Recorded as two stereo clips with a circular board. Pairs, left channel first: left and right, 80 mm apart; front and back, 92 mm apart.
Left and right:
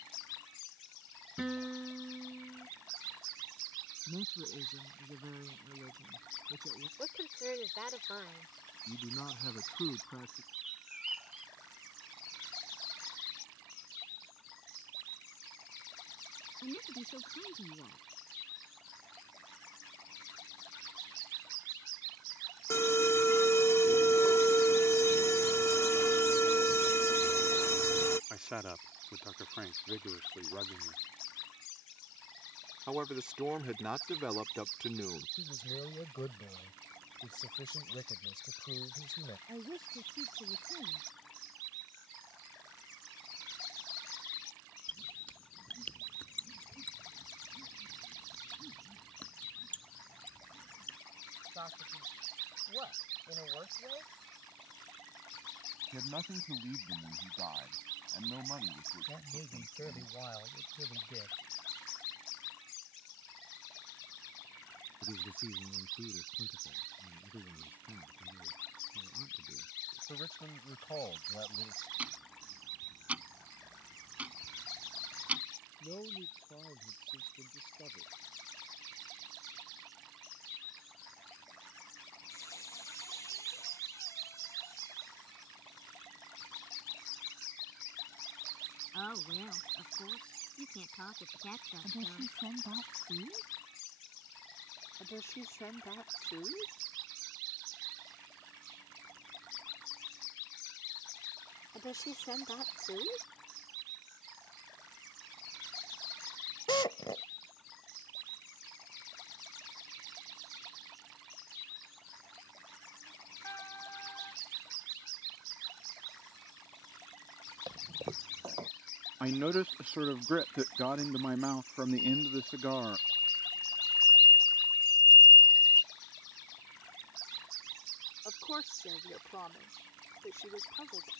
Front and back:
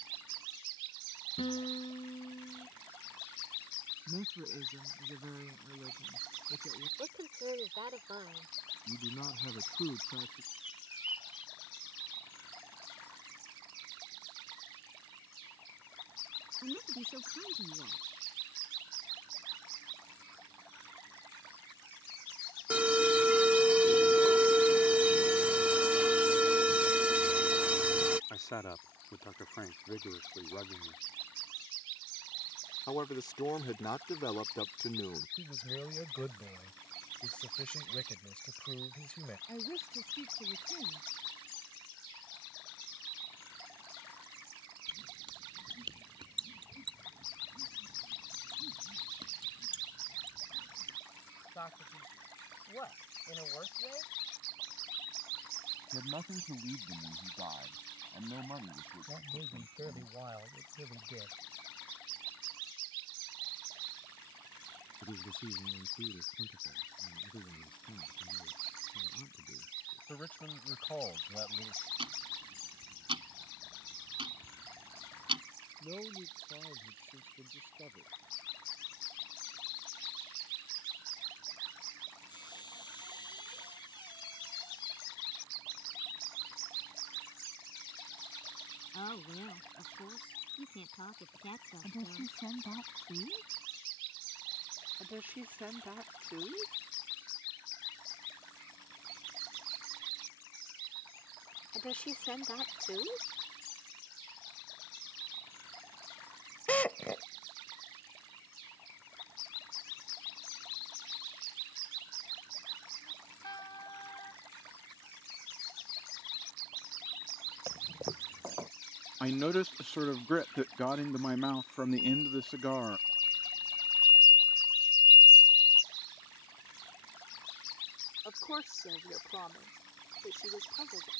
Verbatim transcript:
Mithraism is a variant religion. Which at what concern is that of mine? You do not have a true practice. I meant to be so kind to you all. I sat up, with Doctor Frank vigorously rubbing me. However, the storm had not developed up to noon. He was merely a good boy, with sufficient wickedness to prove his humanity. I wish to speak to the king. Socrates, what? In a worse way? He had nothing to leave them when he died, and no money with which to put them. That made me fairly wild, it really did. It is the season when food is plentiful, and everyone is fat and rich, or ought to be. Sir Richmond recalled that little... No new crime had since been discovered. Oh, well, of course. You can't talk if the cats don't come. Does she send that too? Does she send that too? Does she send that too? I noticed a sort of grit that got into my mouth from the end of the cigar. Of course Sylvia promised, but she was puzzled.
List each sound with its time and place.
1.4 s a guitar: 10° right
4.1 s a woman speaking: 125° right
7.0 s a woman speaking: 170° right
8.9 s a man speaking: 25° left
10.5 s a bird: 10° right
16.6 s a woman speaking: 115° left
22.7 s an alarm: 115° left
28.3 s a man speaking: 15° right
32.9 s a man speaking: 15° right
35.4 s a man speaking: 80° left
39.5 s a woman speaking: 55° right
44.9 s a squeak: 160° left
51.5 s a man speaking: 55° right
55.9 s a man speaking: 145° right
59.1 s a man speaking: 140° left
65.0 s a man speaking: 25° right
70.1 s a man speaking: 75° left
72.0 s ticking: 160° right
75.8 s a man speaking: 115° left
82.3 s a squeak: 40° left
88.9 s a woman speaking: 10° left
91.8 s a woman speaking: 50° right
95.0 s a woman speaking: 120° left
101.7 s a woman speaking: 75° left
106.7 s a drill: 75° left
113.1 s a trumpet: 40° left
117.7 s a toilet flushing: 115° right
119.2 s a man speaking: 80° right
122.0 s an explosion: 40° left
128.2 s a woman speaking: 50° left